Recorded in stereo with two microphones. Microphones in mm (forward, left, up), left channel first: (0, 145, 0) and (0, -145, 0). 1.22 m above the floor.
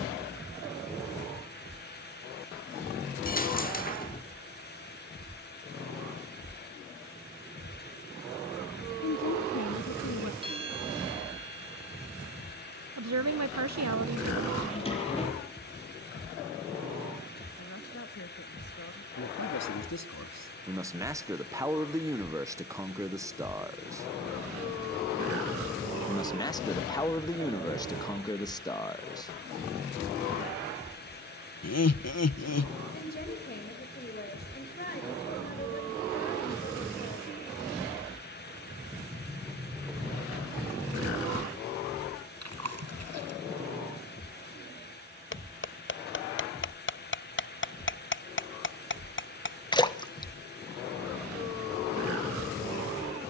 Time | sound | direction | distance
3.2 | a dropped coin | 30° left (ahead or behind) | 1.5 m
9.0 | a woman speaking | 65° left (ahead or behind) | 0.8 m
10.4 | a bell | 20° right (ahead or behind) | 9 m
13.0 | a woman speaking | 65° right (ahead or behind) | 0.6 m
14.6 | a drawer | 20° left (ahead or behind) | 8 m
17.6 | a woman speaking | 55° left (ahead or behind) | 1.5 m
19.2 | a man speaking | 65° left (ahead or behind) | 2 m
20.7 | a man speaking | 10° right (ahead or behind) | 0.6 m
26.1 | a man speaking | 15° left (ahead or behind) | 1.1 m
31.6 | laughter | 60° left (ahead or behind) | 0.9 m
32.9 | a woman speaking | 35° left (ahead or behind) | 6 m
38.9 | a sliding door | centre (ahead or behind) | 4.5 m
42.4 | chewing | 60° right (ahead or behind) | 4 m
45.3 | cutlery clinking | 40° left (ahead or behind) | 0.8 m
49.7 | a splash | 15° left (ahead or behind) | 1.2 m